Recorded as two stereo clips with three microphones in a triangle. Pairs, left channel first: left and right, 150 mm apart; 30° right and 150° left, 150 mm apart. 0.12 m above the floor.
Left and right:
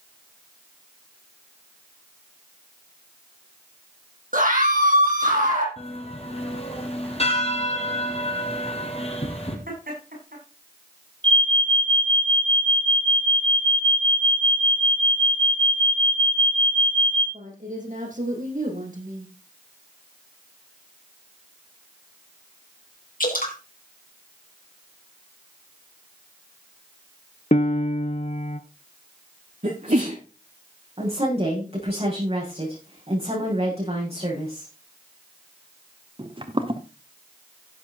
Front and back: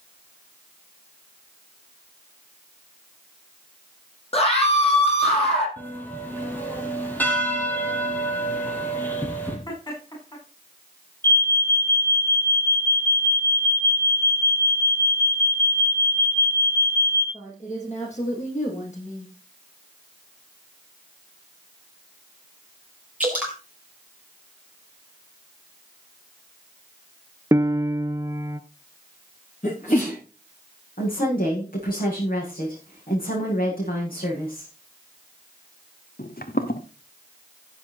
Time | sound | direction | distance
4.3 | a scream | 75° right | 5 m
5.8 | a bell | 45° left | 3 m
9.7 | laughter | 90° right | 8 m
11.2 | an alarm | 35° right | 5 m
17.3 | a woman speaking | 65° right | 6.5 m
23.2 | dripping | 70° left | 4 m
27.5 | a piano | 90° left | 0.5 m
29.6 | a sneeze | 60° right | 9.5 m
31.0 | a woman speaking | 45° right | 8 m
36.2 | footsteps | 35° right | 1.6 m